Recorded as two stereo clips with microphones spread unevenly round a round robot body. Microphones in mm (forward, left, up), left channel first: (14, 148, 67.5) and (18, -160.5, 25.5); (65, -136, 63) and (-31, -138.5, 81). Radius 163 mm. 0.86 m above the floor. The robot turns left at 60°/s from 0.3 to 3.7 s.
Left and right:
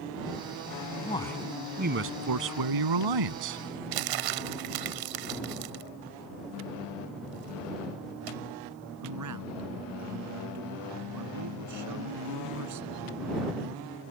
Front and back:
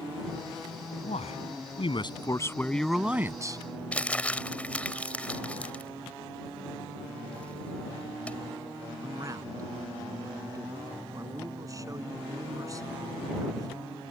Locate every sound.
1.1 s a man speaking: 20° left; by 3.6 s 130° right
3.9 s crumpling: 75° right
9.0 s a man speaking: 125° right